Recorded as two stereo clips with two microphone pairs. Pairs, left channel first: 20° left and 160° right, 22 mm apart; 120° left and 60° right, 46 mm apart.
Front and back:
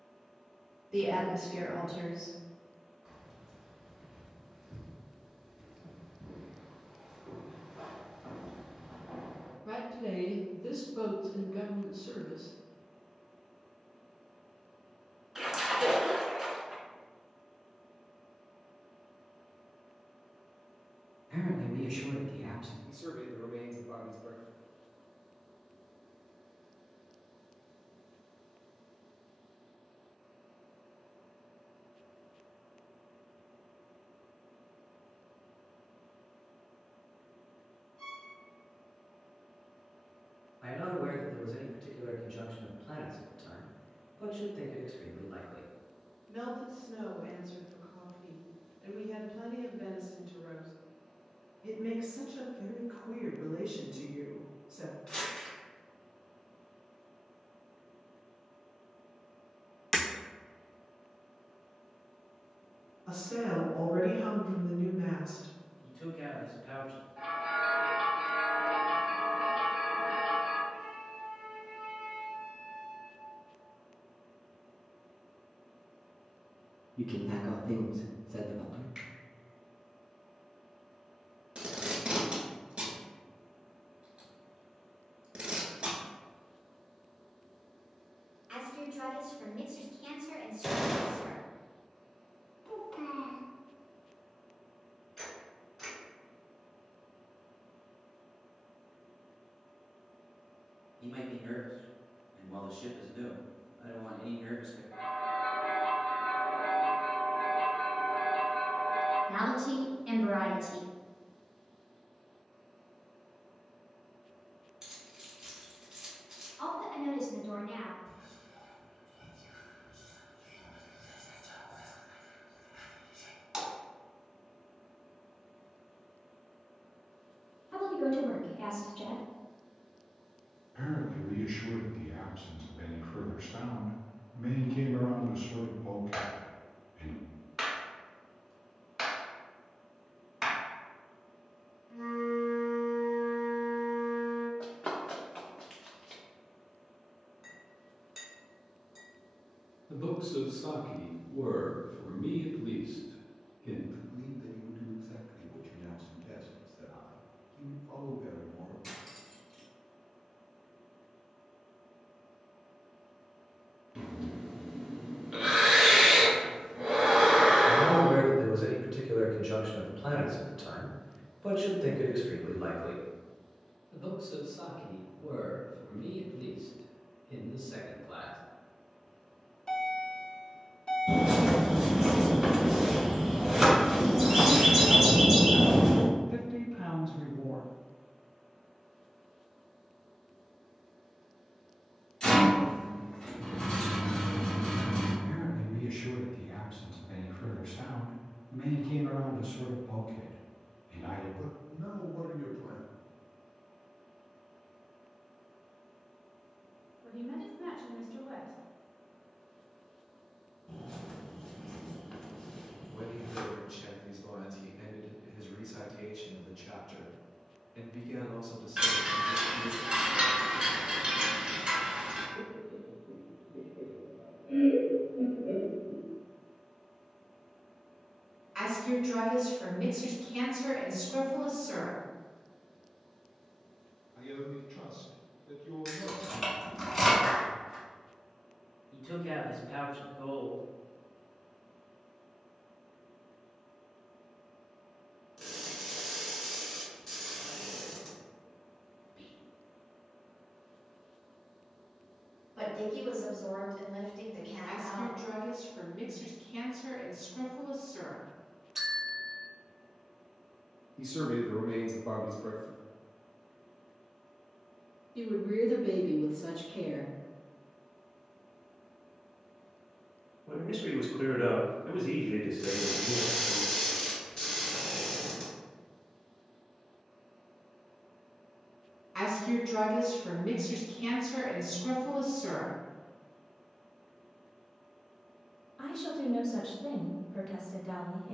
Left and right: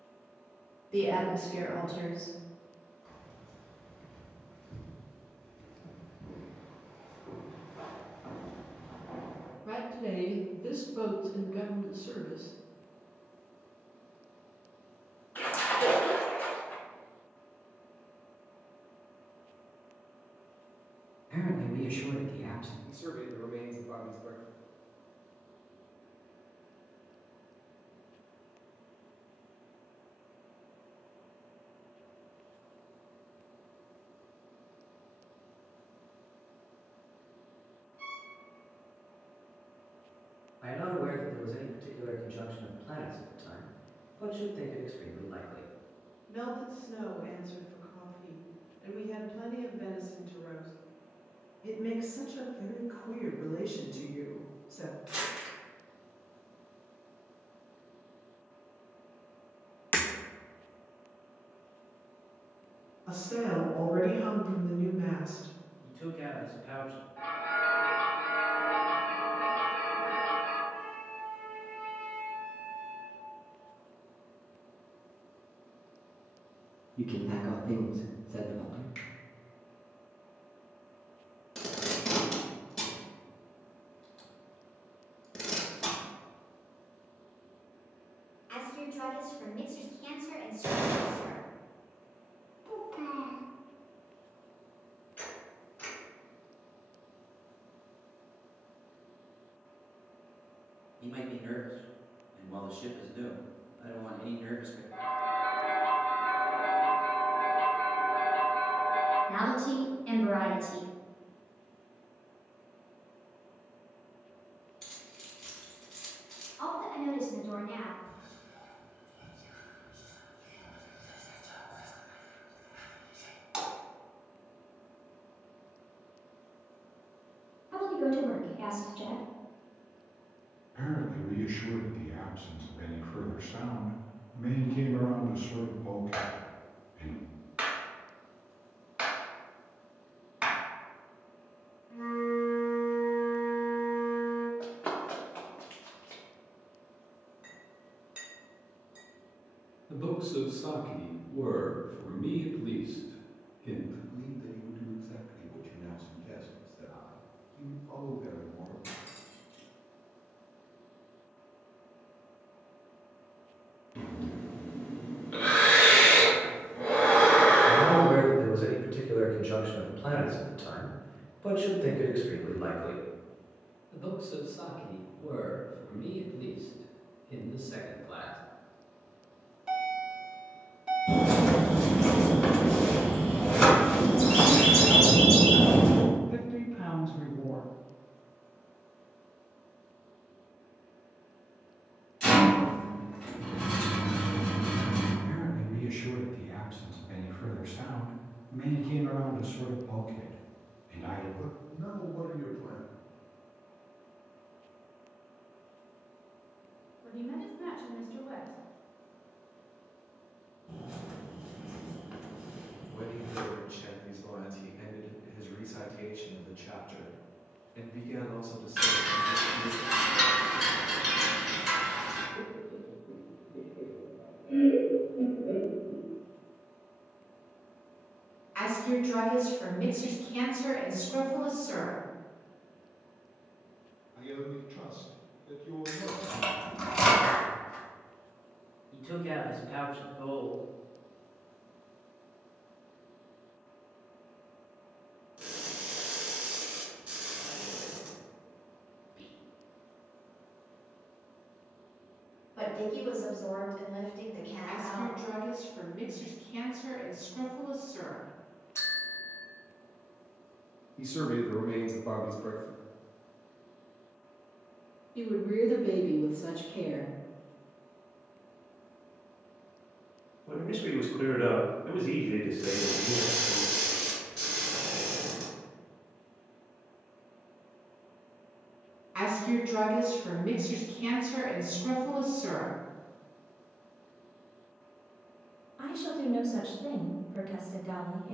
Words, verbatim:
The atmosphere alters. Right today, this boat's in government service. Apparently reassured at the absence. We surveyed the remains of Bobby's brother. I am not aware that there was any particular conjunction of planets at the time, but should think it extremely likely. Melted snow answered for coffee, and we had plenty of venison to roast. It makes such a very queer relation to you, so... A sail already hung from the new mast. He took out his pouch. You can pack our things, said the butler. Ask your druggist for mixed cancer and cervical syrup. Papa. He might be nervous, and while the ship is new, I don't want any nervous... Novelty and variety. I'll put a notice in the door now. How will you go to work? Asked Jack. Apparently reassured at the absence of any further sound, the man came around a sort of bulkhead and the books of Saki were, for me at least, hint. I believed that he would do exactly what you now suggest, said I. He would follow Barrymore. I'm not aware that there was any particular conjunction of planets at the time, but should think it extremely likely. The books of Saki were, for me at least, in the second class. Fifty pounds reward. Apparently reassured at the absence of any further sound, the man came around a sort of bulkhead, and I... But now what are your plans? Well, he met his match in Mister West. Waiting for Champney's lines, he ended his recitation of the chapter and began also to say Ask your druggist for mixed cancer and scrofula syrup. I only trust that you're not... He took out his pouch of gold. But Dickie was absorbed in lifting the cat Ask out. Ask your druggist for mixed cancer and scrofula syrup. He surveyed the remains of Bobby's breakfast. He would rear the baby with such care. When the mystery was cleared up, it was easy to say that he had sleep. Ask your druggist for mixed cancer and scrofula syrup. I shall do no such thing, protested Dolly.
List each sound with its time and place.
0.9 s a woman speaking: 145° left, 1.3 m
3.0 s keys jangling: 170° right, 0.8 m
9.7 s a woman speaking: 75° right, 1.6 m
15.3 s a splash: 135° left, 0.7 m
21.3 s a man speaking: 125° left, 1.2 m
22.9 s a man speaking: 95° left, 1.8 m
38.0 s a violin: 80° left, 1.0 m
40.6 s a man speaking: 75° left, 1.4 m
46.3 s a woman speaking: 155° left, 1.5 m
51.6 s a woman speaking: 160° right, 1.1 m
55.1 s crumpling: 30° left, 1.8 m
59.9 s breaking glass: 90° left, 0.6 m
63.1 s a woman speaking: 25° left, 1.1 m
65.8 s a man speaking: 45° left, 1.3 m
67.2 s a bell: 155° left, 1.4 m
70.7 s a flute: 170° left, 2.0 m
77.0 s a man speaking: 65° right, 1.3 m
79.0 s a finger snap: 165° right, 1.1 m
81.5 s tape being pulled: 160° right, 0.7 m
88.5 s a woman speaking: 175° left, 1.3 m
90.6 s a gunshot: 80° right, 0.7 m
92.7 s a child speaking: 10° left, 0.6 m
95.2 s a camera shutter: 100° left, 1.7 m
101.0 s a man speaking: 35° right, 1.4 m
104.9 s a bell: 90° left, 1.2 m
109.3 s a woman speaking: 155° left, 1.4 m
114.8 s keys jangling: 170° right, 0.8 m
116.6 s a woman speaking: 115° left, 1.7 m
118.0 s whispering: 85° left, 1.8 m
123.5 s a splash: 110° right, 0.7 m
127.7 s a woman speaking: 15° left, 1.3 m
130.8 s a man speaking: 100° left, 1.6 m
136.1 s a clap: 85° right, 1.0 m
141.9 s a flute: 95° left, 0.6 m
144.6 s running footsteps: 55° left, 0.9 m; by 146.2 s 105° left, 1.1 m
147.4 s a clink: 80° right, 0.9 m
149.9 s a man speaking: 25° left, 1.9 m
153.9 s a man speaking: 170° left, 1.6 m
158.8 s cutlery clinking: 95° left, 1.7 m
163.9 s breathing: 170° left, 1.5 m
167.7 s a man speaking: 135° left, 1.5 m
173.9 s a man speaking: 140° left, 1.6 m
179.0 s a bell: 10° left, 0.6 m
181.1 s a bird: 170° left, 1.1 m
186.3 s a woman speaking: 130° left, 1.2 m
192.2 s a rattle: 55° left, 1.7 m
195.2 s a man speaking: 25° left, 1.4 m
201.4 s a man speaking: 130° left, 1.4 m
207.0 s a woman speaking: 105° left, 1.8 m
210.7 s a bird: 5° left, 0.7 m
212.7 s a man speaking: 120° left, 1.3 m
218.8 s a chime: 145° right, 0.8 m
222.3 s laughter: 140° left, 1.1 m
228.6 s a woman speaking: 150° left, 1.7 m
234.2 s a man speaking: 5° left, 1.1 m
235.8 s keys jangling: 65° left, 0.8 m
237.2 s a clap: 135° left, 1.0 m
238.9 s a man speaking: 20° left, 1.7 m
245.4 s crushing: 40° right, 1.6 m
249.2 s whispering: 15° left, 1.2 m
252.6 s a woman speaking: 150° left, 1.8 m
254.7 s a woman speaking: 55° right, 1.4 m
258.8 s a bell: 120° left, 0.5 m
261.0 s a man speaking: 105° left, 1.1 m
265.1 s a woman speaking: 95° left, 1.4 m
270.5 s a man speaking: 150° left, 1.4 m
272.6 s crushing: 45° left, 1.7 m
279.1 s a woman speaking: 70° right, 1.1 m
285.8 s a woman speaking: 45° left, 1.1 m